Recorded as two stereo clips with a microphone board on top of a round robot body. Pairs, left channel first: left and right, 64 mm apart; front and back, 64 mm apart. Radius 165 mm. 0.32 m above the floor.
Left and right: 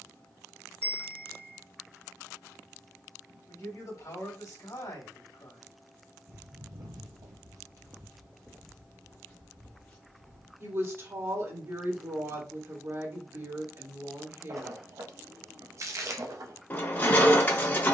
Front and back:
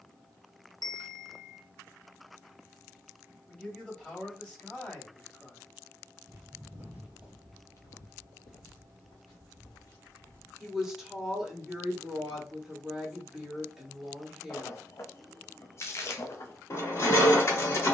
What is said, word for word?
I give you the power of the sky, he cried. He was tall and very broad, with a ragged beard and long hair.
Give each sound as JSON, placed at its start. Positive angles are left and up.
{"t": 0.8, "sound": "a bell", "azimuth_deg": 20, "distance_m": 0.8}
{"t": 3.5, "sound": "a man speaking", "azimuth_deg": 70, "distance_m": 2.5}
{"t": 6.3, "sound": "footsteps", "azimuth_deg": -125, "distance_m": 1.3}
{"t": 10.6, "sound": "a woman speaking", "azimuth_deg": -100, "distance_m": 1.8}
{"t": 14.5, "sound": "a splash", "azimuth_deg": -50, "distance_m": 0.7}
{"t": 16.7, "sound": "crushing", "azimuth_deg": 35, "distance_m": 2.5}